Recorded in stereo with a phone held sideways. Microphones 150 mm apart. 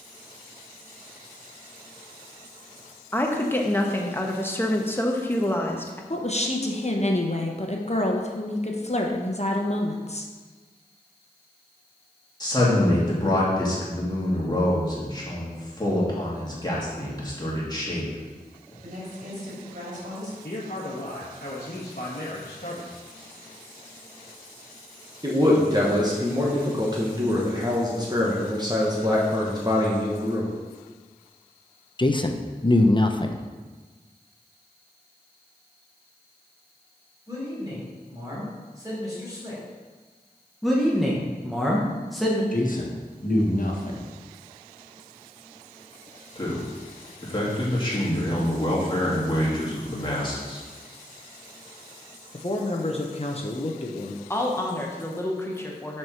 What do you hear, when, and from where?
3.1 s a woman speaking: 15° left (ahead or behind), 0.9 m
6.1 s a woman speaking: 45° left (ahead or behind), 1.0 m
12.4 s a man speaking: 25° left (ahead or behind), 2 m
18.8 s a woman speaking: 50° right (ahead or behind), 4 m
20.4 s a man speaking: 55° left (ahead or behind), 1.4 m
25.2 s a man speaking: 25° right (ahead or behind), 1.1 m
32.0 s a man speaking: 30° left (ahead or behind), 0.6 m
37.3 s a man speaking: 20° right (ahead or behind), 3.5 m
40.6 s a man speaking: centre (ahead or behind), 1.0 m
42.5 s a man speaking: 55° left (ahead or behind), 1.4 m
46.4 s a man speaking: 30° left (ahead or behind), 2 m
52.3 s a man speaking: 40° left (ahead or behind), 0.8 m
54.3 s a woman speaking: 15° left (ahead or behind), 1.1 m